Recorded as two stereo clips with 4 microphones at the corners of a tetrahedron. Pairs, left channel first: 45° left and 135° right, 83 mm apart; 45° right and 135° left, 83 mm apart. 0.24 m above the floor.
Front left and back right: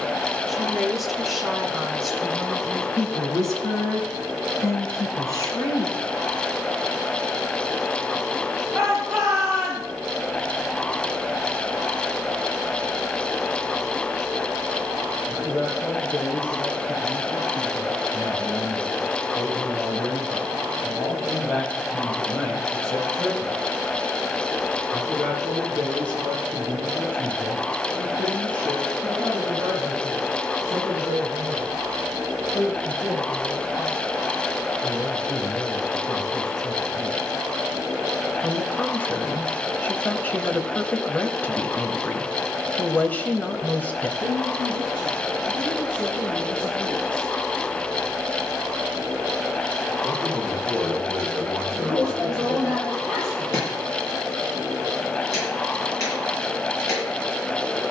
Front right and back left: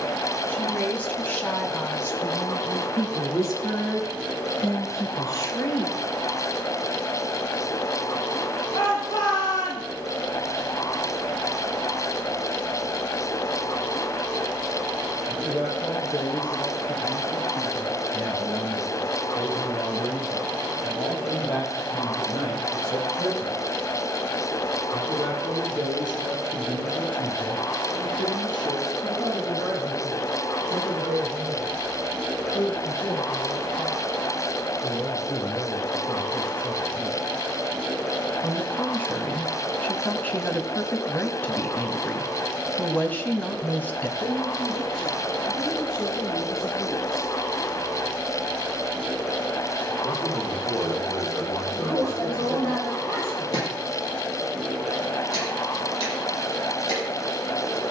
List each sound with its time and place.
0.5 s a woman speaking: 50° right, 1.3 m
3.0 s a woman speaking: straight ahead, 2.5 m
8.7 s a shout: 45° right, 2.5 m
15.3 s a man speaking: straight ahead, 4 m
18.1 s a man speaking: 20° right, 7.5 m
24.9 s a man speaking: 25° right, 6.5 m
29.0 s a man speaking: 25° right, 8 m
34.8 s a man speaking: 20° left, 2.0 m
38.4 s a woman speaking: 5° right, 1.2 m
44.2 s a woman speaking: 35° left, 3.5 m
50.0 s a man speaking: straight ahead, 7.5 m
51.7 s a man speaking: straight ahead, 7 m
53.5 s chopping: 10° right, 7.5 m